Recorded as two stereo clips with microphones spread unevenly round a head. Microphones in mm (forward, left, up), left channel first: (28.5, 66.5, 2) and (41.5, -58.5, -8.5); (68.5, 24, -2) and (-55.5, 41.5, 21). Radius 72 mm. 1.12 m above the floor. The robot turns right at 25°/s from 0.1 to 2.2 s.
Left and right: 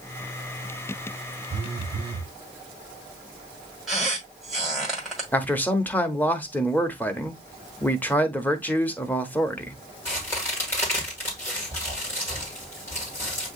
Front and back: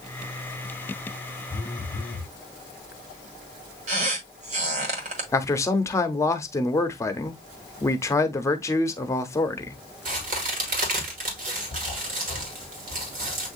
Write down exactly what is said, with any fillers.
After some time lost in word fighting, we tried the virtues of authority.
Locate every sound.
1.5 s a phone buzzing: 80° right, 0.5 m; by 2.3 s 60° right, 0.5 m
3.9 s a squeak: 175° right, 1.5 m
5.3 s a man speaking: 20° left, 0.9 m
10.1 s a crack: 170° left, 2 m